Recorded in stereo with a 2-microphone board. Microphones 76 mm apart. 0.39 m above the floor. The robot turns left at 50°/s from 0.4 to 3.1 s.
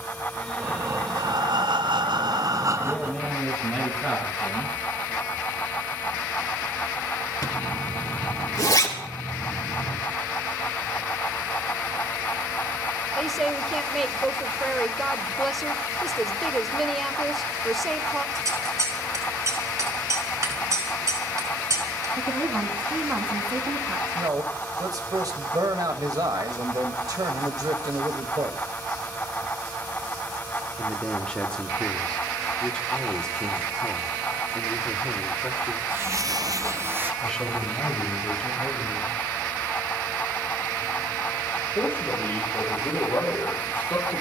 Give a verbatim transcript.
They say we can't make Gopher Prairie, God bless her, just as big as Minneapolis or Saint Paul. I can live on three months and sleep in the park. No, let's first burn out his eyes and then turn him adrift in a little boat. In the dam sheds and tears, which always came to tell, and with her hand trusted. I shall be married to Ivan. Fortunately, for the little runner, stuck to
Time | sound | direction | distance
0.6 | breathing | 25° right | 0.8 m
2.8 | a man speaking | 10° left (ahead or behind) | 9.5 m
7.4 | a zipper | 50° left (ahead or behind) | 3.5 m
13.2 | a woman speaking | centre (ahead or behind) | 1.0 m
18.4 | scissors | 45° right (ahead or behind) | 4.5 m
22.2 | a woman speaking | 25° right (ahead or behind) | 3 m
24.1 | a man speaking | 55° right (ahead or behind) | 1.8 m
30.8 | a man speaking | 15° left (ahead or behind) | 1.5 m
35.9 | footsteps | 25° right (ahead or behind) | 0.8 m
37.2 | a man speaking | 10° left (ahead or behind) | 5 m
41.8 | a man speaking | 30° left (ahead or behind) | 7 m